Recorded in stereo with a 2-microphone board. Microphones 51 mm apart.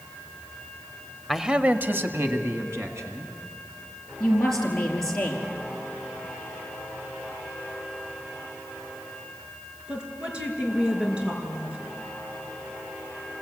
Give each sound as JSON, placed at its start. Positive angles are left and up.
{"t": 1.3, "sound": "a man speaking", "side_deg": 0, "distance_m": 1.0}
{"t": 4.2, "sound": "a woman speaking", "side_deg": 10, "distance_m": 5.0}
{"t": 9.9, "sound": "a woman speaking", "side_deg": -20, "distance_m": 5.0}